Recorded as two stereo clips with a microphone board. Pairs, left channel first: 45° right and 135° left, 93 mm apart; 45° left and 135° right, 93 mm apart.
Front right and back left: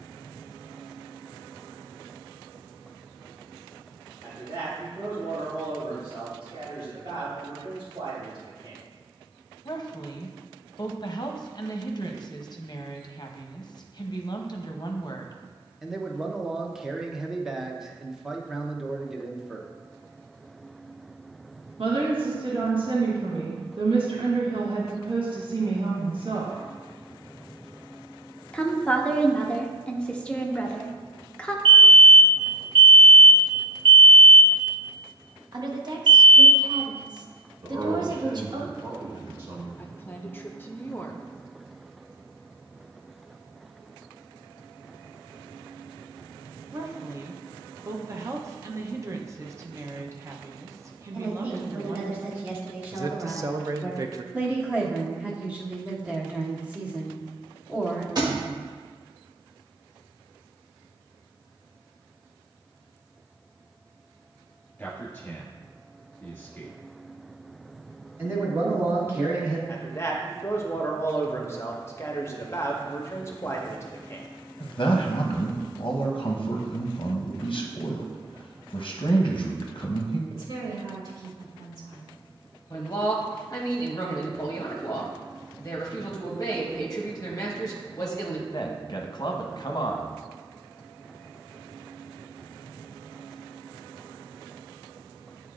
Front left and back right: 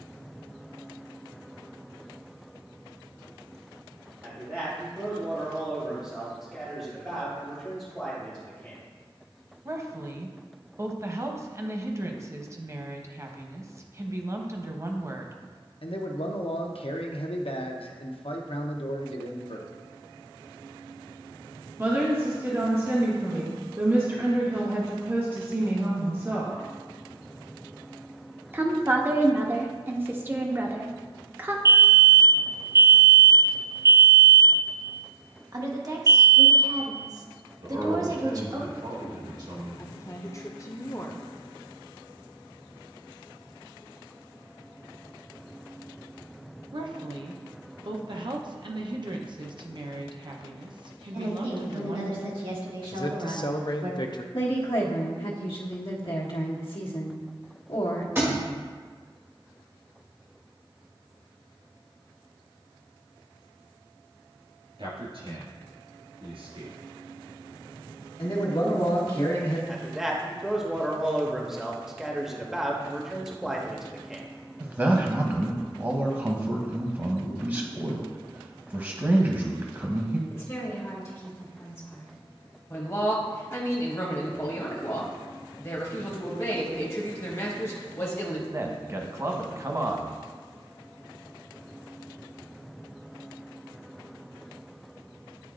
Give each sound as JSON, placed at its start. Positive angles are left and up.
{"t": 4.2, "sound": "a man speaking", "azimuth_deg": 165, "distance_m": 2.5}
{"t": 9.7, "sound": "a woman speaking", "azimuth_deg": -80, "distance_m": 0.7}
{"t": 15.8, "sound": "a man speaking", "azimuth_deg": 50, "distance_m": 0.7}
{"t": 21.8, "sound": "a woman speaking", "azimuth_deg": 160, "distance_m": 1.3}
{"t": 28.5, "sound": "a woman speaking", "azimuth_deg": -105, "distance_m": 0.6}
{"t": 31.6, "sound": "a fire alarm", "azimuth_deg": -115, "distance_m": 1.5}
{"t": 35.5, "sound": "a woman speaking", "azimuth_deg": 175, "distance_m": 1.0}
{"t": 37.6, "sound": "a man speaking", "azimuth_deg": -165, "distance_m": 2.0}
{"t": 39.8, "sound": "a woman speaking", "azimuth_deg": 10, "distance_m": 0.6}
{"t": 46.7, "sound": "a woman speaking", "azimuth_deg": -170, "distance_m": 0.7}
{"t": 51.1, "sound": "a woman speaking", "azimuth_deg": -155, "distance_m": 1.6}
{"t": 52.9, "sound": "a man speaking", "azimuth_deg": 80, "distance_m": 0.5}
{"t": 54.3, "sound": "a woman speaking", "azimuth_deg": 60, "distance_m": 1.3}
{"t": 58.1, "sound": "a thud", "azimuth_deg": 165, "distance_m": 1.5}
{"t": 64.8, "sound": "a man speaking", "azimuth_deg": -115, "distance_m": 1.9}
{"t": 68.2, "sound": "a man speaking", "azimuth_deg": 70, "distance_m": 1.7}
{"t": 69.7, "sound": "a man speaking", "azimuth_deg": -50, "distance_m": 0.7}
{"t": 74.6, "sound": "a man speaking", "azimuth_deg": -75, "distance_m": 0.7}
{"t": 80.3, "sound": "a woman speaking", "azimuth_deg": 105, "distance_m": 2.5}
{"t": 82.7, "sound": "a man speaking", "azimuth_deg": -10, "distance_m": 0.8}
{"t": 88.5, "sound": "a man speaking", "azimuth_deg": -80, "distance_m": 0.8}